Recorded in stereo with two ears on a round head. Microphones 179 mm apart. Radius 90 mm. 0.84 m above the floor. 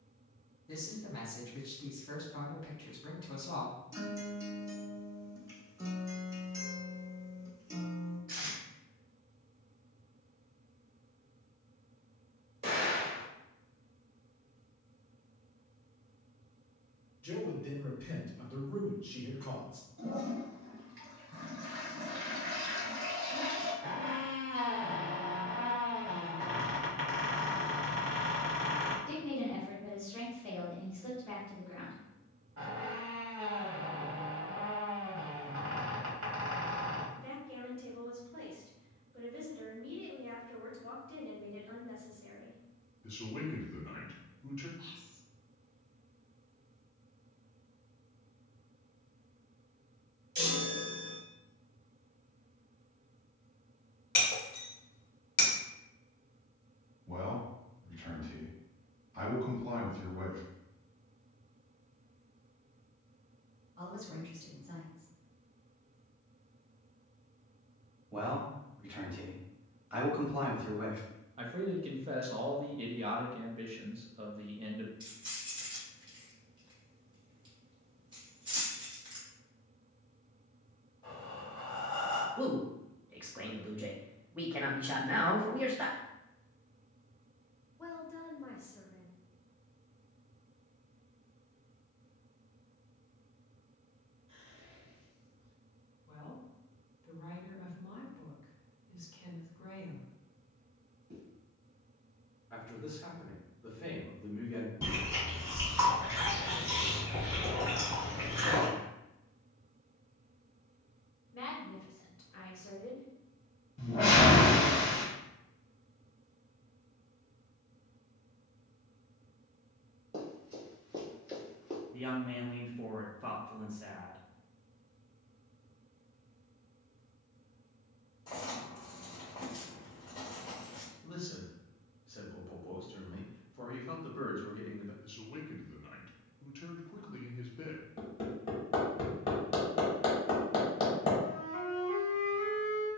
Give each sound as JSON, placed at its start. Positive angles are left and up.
{"t": 0.7, "sound": "a man speaking", "side_deg": 20, "distance_m": 1.5}
{"t": 3.9, "sound": "a guitar", "side_deg": -15, "distance_m": 0.5}
{"t": 8.3, "sound": "tape being pulled", "side_deg": -45, "distance_m": 0.9}
{"t": 12.6, "sound": "an explosion", "side_deg": -35, "distance_m": 1.2}
{"t": 17.2, "sound": "a man speaking", "side_deg": 10, "distance_m": 1.4}
{"t": 20.0, "sound": "a toilet flushing", "side_deg": -60, "distance_m": 1.1}
{"t": 23.8, "sound": "a squeak", "side_deg": -35, "distance_m": 0.7}
{"t": 29.1, "sound": "a woman speaking", "side_deg": 15, "distance_m": 1.1}
{"t": 32.6, "sound": "a squeak", "side_deg": -65, "distance_m": 1.0}
{"t": 37.1, "sound": "a woman speaking", "side_deg": -30, "distance_m": 1.3}
{"t": 43.0, "sound": "a man speaking", "side_deg": 25, "distance_m": 1.0}
{"t": 44.8, "sound": "whispering", "side_deg": -20, "distance_m": 0.7}
{"t": 50.4, "sound": "a chime", "side_deg": -20, "distance_m": 1.4}
{"t": 54.1, "sound": "breaking glass", "side_deg": 50, "distance_m": 0.6}
{"t": 57.1, "sound": "a man speaking", "side_deg": -30, "distance_m": 1.8}
{"t": 63.8, "sound": "a woman speaking", "side_deg": -30, "distance_m": 1.7}
{"t": 68.1, "sound": "a man speaking", "side_deg": -5, "distance_m": 1.0}
{"t": 71.4, "sound": "a man speaking", "side_deg": -30, "distance_m": 0.5}
{"t": 75.0, "sound": "keys jangling", "side_deg": -25, "distance_m": 0.9}
{"t": 81.0, "sound": "breathing", "side_deg": 25, "distance_m": 1.3}
{"t": 82.4, "sound": "a man speaking", "side_deg": -10, "distance_m": 0.6}
{"t": 87.8, "sound": "a woman speaking", "side_deg": 15, "distance_m": 0.8}
{"t": 94.3, "sound": "whispering", "side_deg": -30, "distance_m": 1.0}
{"t": 96.1, "sound": "a woman speaking", "side_deg": 35, "distance_m": 1.0}
{"t": 101.1, "sound": "a zipper", "side_deg": -50, "distance_m": 1.1}
{"t": 102.5, "sound": "a man speaking", "side_deg": 10, "distance_m": 0.9}
{"t": 104.8, "sound": "chewing", "side_deg": -20, "distance_m": 1.4}
{"t": 111.3, "sound": "a woman speaking", "side_deg": 40, "distance_m": 0.7}
{"t": 113.8, "sound": "a whoosh", "side_deg": 30, "distance_m": 0.8}
{"t": 120.1, "sound": "running footsteps", "side_deg": -40, "distance_m": 1.2}
{"t": 121.9, "sound": "a woman speaking", "side_deg": -5, "distance_m": 0.5}
{"t": 128.3, "sound": "writing", "side_deg": 20, "distance_m": 0.9}
{"t": 131.0, "sound": "a man speaking", "side_deg": 30, "distance_m": 0.9}
{"t": 135.0, "sound": "a man speaking", "side_deg": 25, "distance_m": 0.6}
{"t": 138.0, "sound": "hammering", "side_deg": 25, "distance_m": 1.0}
{"t": 141.2, "sound": "a flute", "side_deg": 30, "distance_m": 0.9}